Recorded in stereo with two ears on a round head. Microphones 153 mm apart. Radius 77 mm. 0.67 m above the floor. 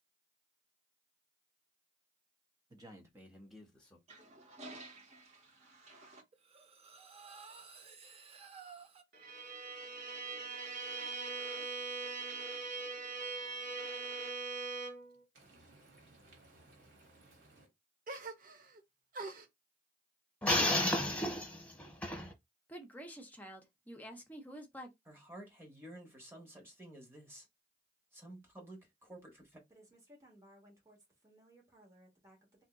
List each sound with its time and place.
2.7 s a man speaking: 25° right (ahead or behind), 0.8 m; by 4.0 s 10° left (ahead or behind), 1.0 m
4.1 s a toilet flushing: 40° right (ahead or behind), 0.8 m
6.3 s breathing: 35° right (ahead or behind), 0.5 m
9.1 s a violin: 55° right (ahead or behind), 0.8 m
15.3 s frying: 70° right (ahead or behind), 2 m
18.1 s a gasp: 50° right (ahead or behind), 0.6 m
20.4 s breaking glass: 10° left (ahead or behind), 0.8 m
22.7 s a woman speaking: 10° left (ahead or behind), 0.7 m
25.1 s a man speaking: 15° right (ahead or behind), 1.2 m
29.7 s a woman speaking: 20° right (ahead or behind), 1.3 m